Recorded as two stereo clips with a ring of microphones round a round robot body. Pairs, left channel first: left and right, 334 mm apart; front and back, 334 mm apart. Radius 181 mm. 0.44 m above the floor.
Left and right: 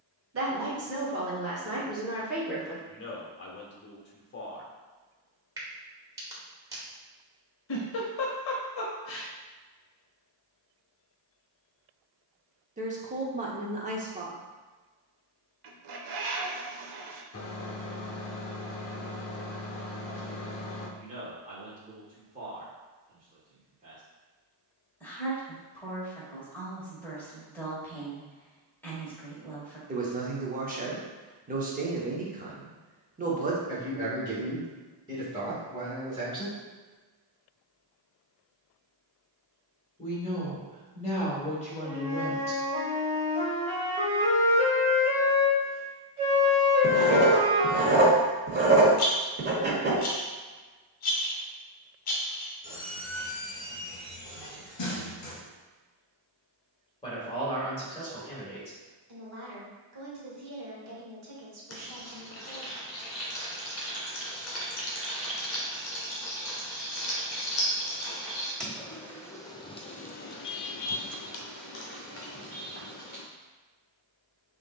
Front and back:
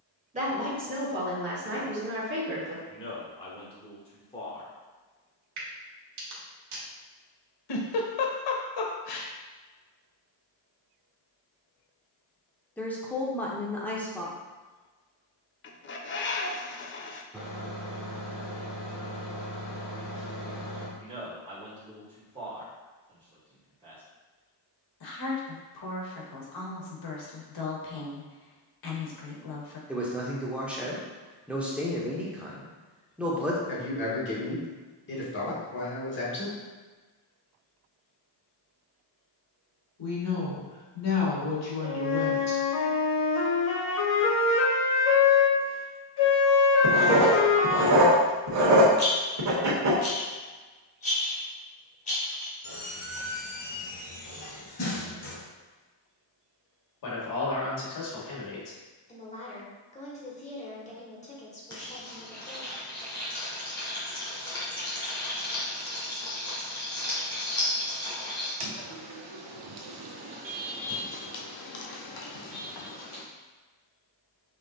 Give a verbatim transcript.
That light snow falling last night was in our favor. No, I went a little too far. There's cold mutton in the icebox. No, I went a little too far. Finish thirteen pretty fast. The heart of poor Freckles almost burst with dull pain and his great love for. There was nothing to wash out, no stain of any kind, no blood. Have you ever given it a thought while I was absent? We know now what you underwent. What of all our unsuccessful candidates? In the latter, going to the theater and getting the tickets was sent to me before.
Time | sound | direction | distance
0.3 | a woman speaking | 120° right | 1.7 m
2.9 | a man speaking | 65° left | 1.0 m
5.6 | a crack | 170° right | 1.6 m
7.7 | a giggle | 35° left | 0.5 m
12.8 | a woman speaking | 75° right | 0.7 m
15.6 | a bird | 60° right | 0.6 m
17.3 | a microwave | 95° left | 0.8 m
21.0 | a man speaking | 130° right | 1.3 m
25.0 | a woman speaking | 5° left | 1.3 m
29.9 | a man speaking | 100° right | 0.9 m
33.7 | a man speaking | 20° right | 1.4 m
40.0 | a woman speaking | 25° left | 1.6 m
41.8 | a flute | 15° right | 1.1 m
46.8 | writing | 145° right | 1.3 m
49.0 | a rattle | 65° left | 0.9 m
52.6 | a squeak | 50° left | 1.6 m
57.0 | a man speaking | 20° left | 1.6 m
59.1 | a woman speaking | 65° right | 1.5 m
61.7 | frying | 75° left | 1.5 m
68.6 | footsteps | straight behind | 1.4 m